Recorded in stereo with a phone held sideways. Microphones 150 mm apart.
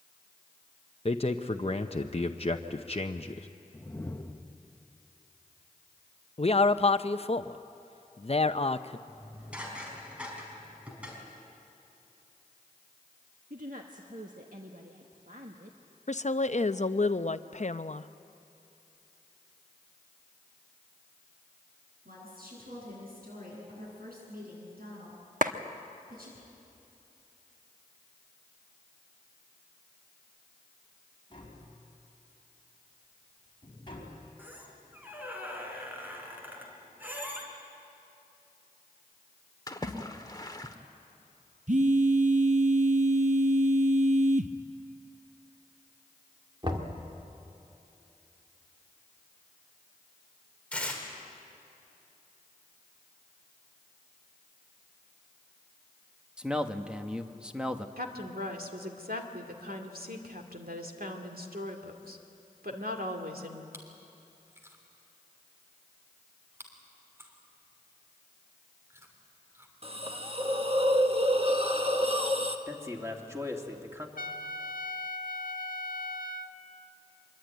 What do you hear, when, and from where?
1.1 s a man speaking: 40° left (ahead or behind), 0.8 m
3.7 s a whoosh: 15° left (ahead or behind), 1.2 m
6.4 s a man speaking: 45° left (ahead or behind), 0.7 m
9.1 s dishes clattering: 10° right (ahead or behind), 5 m
13.5 s a woman speaking: 65° right (ahead or behind), 1.4 m
16.1 s a woman speaking: 50° left (ahead or behind), 0.6 m
22.1 s a woman speaking: 80° right, 10 m
25.4 s a clap: 60° right (ahead or behind), 1.1 m
31.3 s tapping: 35° left (ahead or behind), 4.5 m
34.4 s a squeak: 10° right (ahead or behind), 3.5 m
39.7 s a splash: 25° left (ahead or behind), 1.5 m
41.7 s a phone buzzing: 55° right (ahead or behind), 0.7 m
46.6 s knocking: 30° right (ahead or behind), 2.0 m
50.7 s tearing paper: 10° left (ahead or behind), 3.5 m
56.4 s a man speaking: 5° right (ahead or behind), 1.2 m
58.0 s a woman speaking: 80° right, 2.5 m
63.7 s chewing: 15° right (ahead or behind), 3 m
69.8 s a hiss: 40° right (ahead or behind), 1.3 m
72.7 s a man speaking: 20° right (ahead or behind), 2.5 m
74.2 s a trumpet: 70° left (ahead or behind), 1.0 m